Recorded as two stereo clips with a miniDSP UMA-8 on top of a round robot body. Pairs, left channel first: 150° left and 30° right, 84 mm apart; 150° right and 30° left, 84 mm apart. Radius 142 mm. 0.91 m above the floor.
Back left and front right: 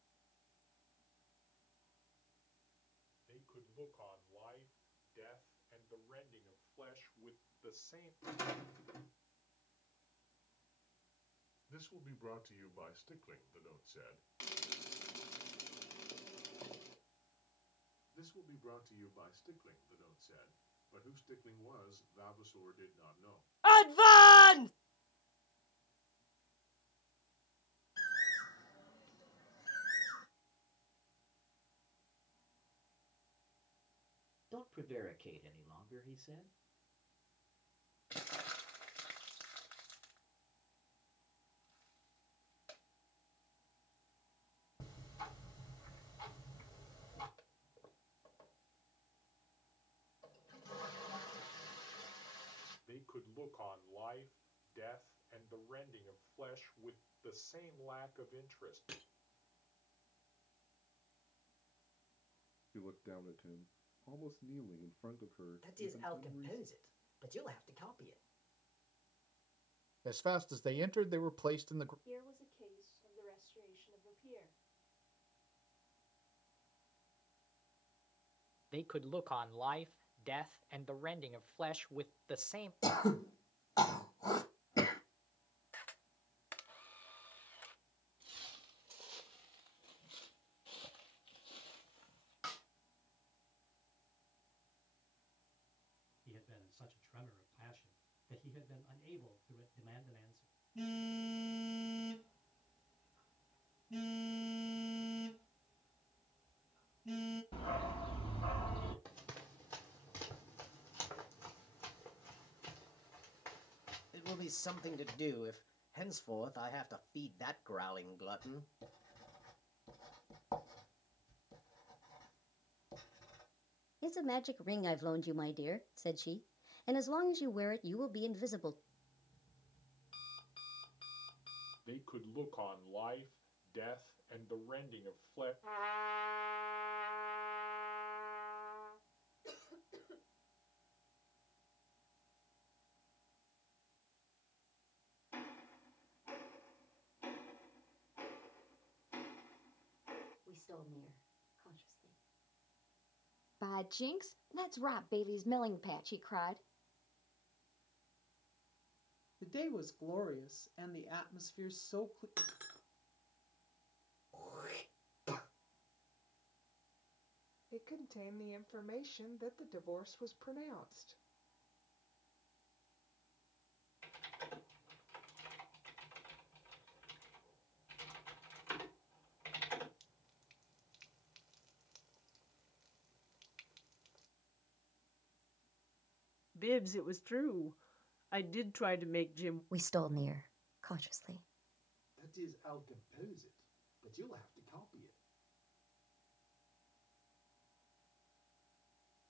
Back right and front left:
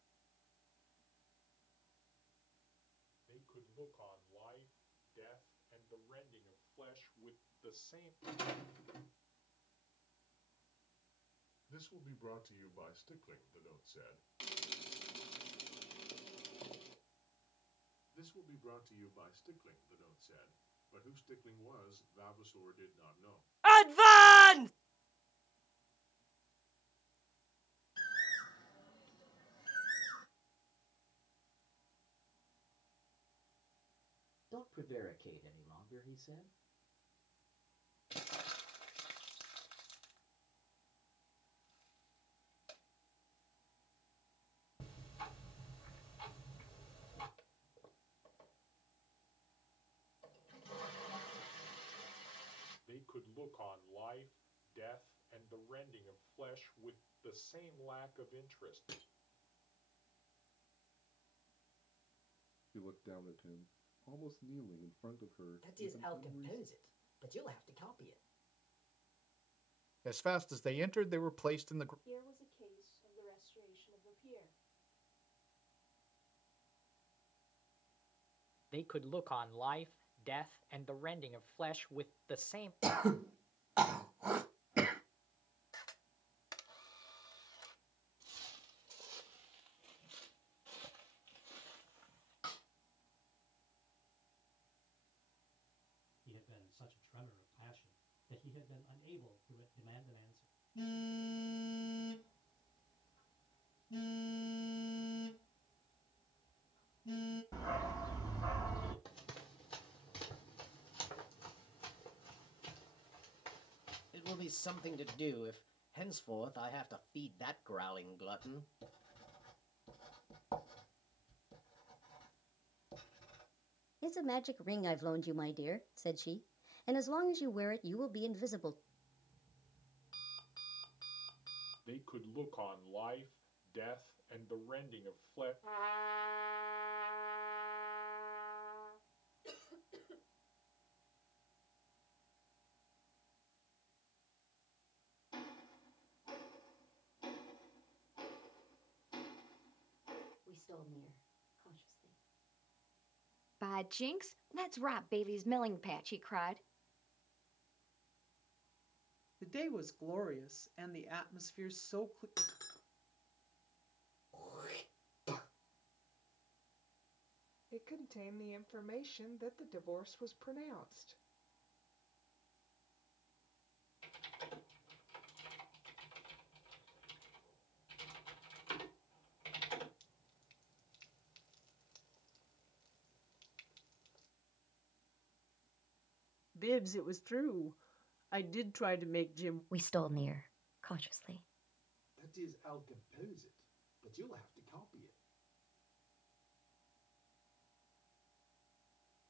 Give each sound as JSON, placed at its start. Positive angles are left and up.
{"t": 3.3, "sound": "a man speaking", "azimuth_deg": -135, "distance_m": 4.5}
{"t": 8.2, "sound": "a rattle", "azimuth_deg": -155, "distance_m": 3.5}
{"t": 11.7, "sound": "a man speaking", "azimuth_deg": -135, "distance_m": 3.0}
{"t": 14.4, "sound": "frying", "azimuth_deg": -150, "distance_m": 1.6}
{"t": 18.1, "sound": "a man speaking", "azimuth_deg": -165, "distance_m": 3.0}
{"t": 23.6, "sound": "a shout", "azimuth_deg": 120, "distance_m": 0.6}
{"t": 28.0, "sound": "a bird", "azimuth_deg": -170, "distance_m": 1.3}
{"t": 34.5, "sound": "a man speaking", "azimuth_deg": -115, "distance_m": 3.5}
{"t": 38.1, "sound": "crumpling", "azimuth_deg": -145, "distance_m": 0.9}
{"t": 44.8, "sound": "ticking", "azimuth_deg": -165, "distance_m": 3.5}
{"t": 47.4, "sound": "a toilet flushing", "azimuth_deg": -165, "distance_m": 1.3}
{"t": 52.9, "sound": "a man speaking", "azimuth_deg": -150, "distance_m": 2.5}
{"t": 58.9, "sound": "crushing", "azimuth_deg": -115, "distance_m": 2.5}
{"t": 62.7, "sound": "a man speaking", "azimuth_deg": -150, "distance_m": 1.0}
{"t": 65.6, "sound": "a man speaking", "azimuth_deg": -135, "distance_m": 2.5}
{"t": 70.0, "sound": "a man speaking", "azimuth_deg": -55, "distance_m": 0.5}
{"t": 72.0, "sound": "a woman speaking", "azimuth_deg": -140, "distance_m": 3.0}
{"t": 78.7, "sound": "a man speaking", "azimuth_deg": -95, "distance_m": 0.9}
{"t": 82.8, "sound": "throat clearing", "azimuth_deg": 105, "distance_m": 1.5}
{"t": 85.7, "sound": "a camera shutter", "azimuth_deg": -150, "distance_m": 1.0}
{"t": 88.2, "sound": "footsteps", "azimuth_deg": -10, "distance_m": 1.0}
{"t": 92.4, "sound": "a snare drum", "azimuth_deg": -120, "distance_m": 1.9}
{"t": 96.2, "sound": "a man speaking", "azimuth_deg": -125, "distance_m": 4.0}
{"t": 100.8, "sound": "a phone buzzing", "azimuth_deg": -120, "distance_m": 4.5}
{"t": 107.5, "sound": "a dog barking", "azimuth_deg": 160, "distance_m": 2.0}
{"t": 109.0, "sound": "running footsteps", "azimuth_deg": -135, "distance_m": 1.3}
{"t": 114.1, "sound": "a man speaking", "azimuth_deg": -165, "distance_m": 1.2}
{"t": 118.4, "sound": "writing", "azimuth_deg": -160, "distance_m": 3.0}
{"t": 124.0, "sound": "a woman speaking", "azimuth_deg": 180, "distance_m": 0.8}
{"t": 128.8, "sound": "an alarm clock", "azimuth_deg": 165, "distance_m": 2.5}
{"t": 131.9, "sound": "a man speaking", "azimuth_deg": 180, "distance_m": 1.5}
{"t": 135.6, "sound": "a trumpet", "azimuth_deg": -130, "distance_m": 1.9}
{"t": 139.4, "sound": "a cough", "azimuth_deg": -160, "distance_m": 3.0}
{"t": 145.3, "sound": "ticking", "azimuth_deg": -150, "distance_m": 1.0}
{"t": 150.5, "sound": "a woman speaking", "azimuth_deg": -145, "distance_m": 3.5}
{"t": 153.6, "sound": "a woman speaking", "azimuth_deg": 130, "distance_m": 1.0}
{"t": 159.4, "sound": "a woman speaking", "azimuth_deg": 130, "distance_m": 1.6}
{"t": 162.4, "sound": "breaking glass", "azimuth_deg": -105, "distance_m": 1.7}
{"t": 164.3, "sound": "throat clearing", "azimuth_deg": -140, "distance_m": 3.5}
{"t": 167.7, "sound": "a woman speaking", "azimuth_deg": -175, "distance_m": 2.0}
{"t": 174.0, "sound": "typing on a keyboard", "azimuth_deg": -145, "distance_m": 5.0}
{"t": 180.0, "sound": "dripping", "azimuth_deg": -120, "distance_m": 1.1}
{"t": 186.6, "sound": "a woman speaking", "azimuth_deg": -165, "distance_m": 0.8}
{"t": 189.7, "sound": "a woman speaking", "azimuth_deg": -80, "distance_m": 0.7}
{"t": 192.2, "sound": "a man speaking", "azimuth_deg": -170, "distance_m": 3.0}